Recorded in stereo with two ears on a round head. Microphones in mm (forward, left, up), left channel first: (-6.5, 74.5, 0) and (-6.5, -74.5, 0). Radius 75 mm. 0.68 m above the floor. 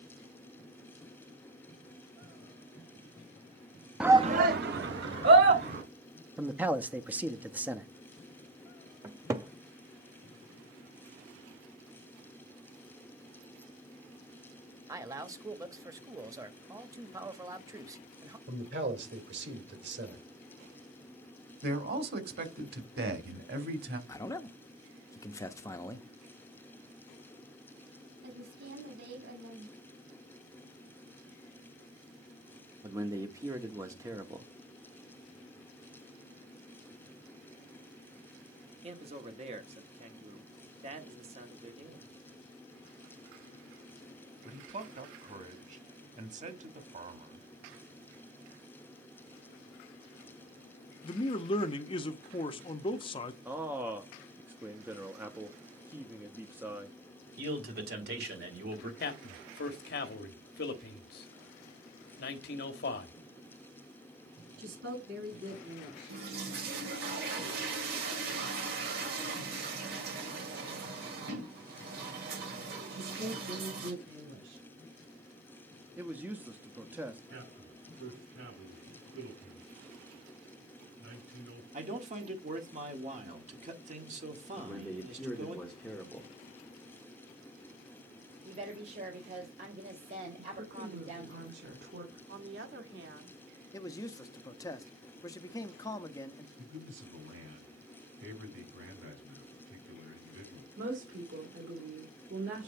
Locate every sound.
4.0 s a shout: 5° right (ahead or behind), 0.6 m; by 5.8 s 65° right (ahead or behind), 2.5 m
6.4 s a man speaking: 10° right (ahead or behind), 0.6 m
9.0 s a cupboard door: 15° right (ahead or behind), 0.5 m
14.9 s a man speaking: 20° right (ahead or behind), 0.8 m
18.5 s a man speaking: 65° right (ahead or behind), 2.5 m
21.6 s a man speaking: 60° right (ahead or behind), 1.7 m
24.1 s a man speaking: 15° left (ahead or behind), 0.5 m
28.2 s a woman speaking: 70° right (ahead or behind), 5 m
32.8 s a man speaking: 20° right (ahead or behind), 1.0 m
38.8 s a man speaking: 35° right (ahead or behind), 1.1 m
44.5 s a man speaking: 45° right (ahead or behind), 1.5 m
51.0 s a man speaking: 30° left (ahead or behind), 0.6 m
53.5 s a man speaking: 10° right (ahead or behind), 0.7 m
57.4 s a man speaking: 60° right (ahead or behind), 2.5 m
59.0 s a man speaking: 60° left (ahead or behind), 1.2 m
64.6 s a woman speaking: 80° right, 6.5 m
66.1 s a toilet flushing: 60° right (ahead or behind), 1.9 m
72.9 s a woman speaking: 70° right (ahead or behind), 5 m
76.0 s a man speaking: 10° right (ahead or behind), 0.7 m
77.3 s a man speaking: 80° right, 5 m
81.7 s a man speaking: 40° right (ahead or behind), 1.6 m
84.6 s a man speaking: 5° left (ahead or behind), 1.3 m
88.5 s a woman speaking: 55° right (ahead or behind), 2.5 m
90.4 s a woman speaking: 65° right (ahead or behind), 2.5 m
92.3 s a woman speaking: 65° right (ahead or behind), 1.7 m
93.7 s a man speaking: 20° left (ahead or behind), 0.7 m
96.6 s a man speaking: 80° right, 5.5 m
100.8 s a woman speaking: 65° right (ahead or behind), 3 m